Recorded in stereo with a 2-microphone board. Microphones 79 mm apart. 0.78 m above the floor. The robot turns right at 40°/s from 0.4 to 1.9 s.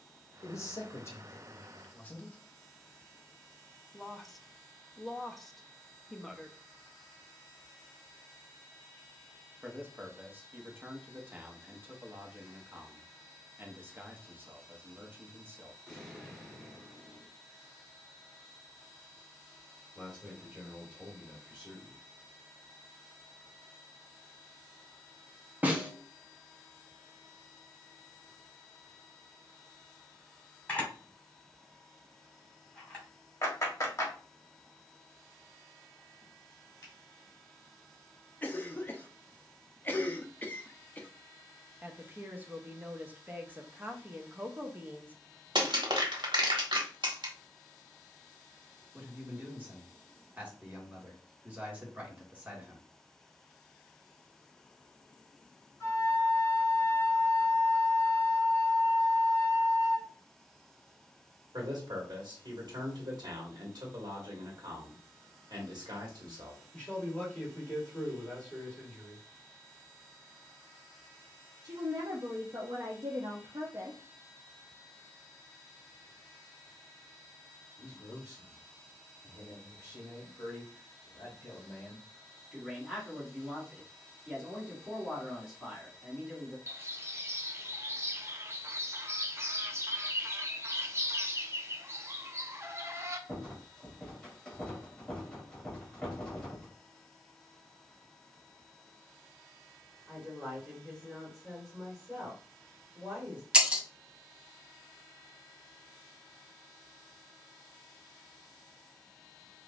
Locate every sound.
0.4 s a man speaking: 85° left, 0.9 m; by 2.4 s 145° left, 0.9 m
3.9 s a woman speaking: centre (ahead or behind), 0.6 m
9.6 s a man speaking: 25° right (ahead or behind), 0.9 m
15.9 s an explosion: 5° left (ahead or behind), 2.5 m
19.9 s a man speaking: 10° right (ahead or behind), 1.9 m
25.6 s a snare drum: 20° right (ahead or behind), 0.8 m
30.7 s a camera shutter: 20° left (ahead or behind), 1.8 m
33.4 s a clap: 40° left (ahead or behind), 1.4 m
36.8 s a finger snap: 40° left (ahead or behind), 1.3 m
38.4 s a cough: 25° left (ahead or behind), 0.7 m
41.8 s a woman speaking: 25° right (ahead or behind), 0.7 m
45.5 s crushing: 75° right (ahead or behind), 1.2 m
48.9 s a man speaking: 20° right (ahead or behind), 2.0 m
55.8 s a flute: 40° left (ahead or behind), 2 m
61.5 s a man speaking: 60° right (ahead or behind), 1.7 m
66.7 s a man speaking: 20° left (ahead or behind), 3 m
71.6 s a woman speaking: 50° right (ahead or behind), 0.7 m
77.8 s a man speaking: 40° left (ahead or behind), 1.1 m
82.5 s a man speaking: 5° right (ahead or behind), 2.5 m
86.7 s a bird: 35° right (ahead or behind), 0.5 m
93.3 s a rattle: 10° left (ahead or behind), 1.9 m
100.1 s a woman speaking: 5° right (ahead or behind), 2 m
103.5 s breaking glass: 15° right (ahead or behind), 0.6 m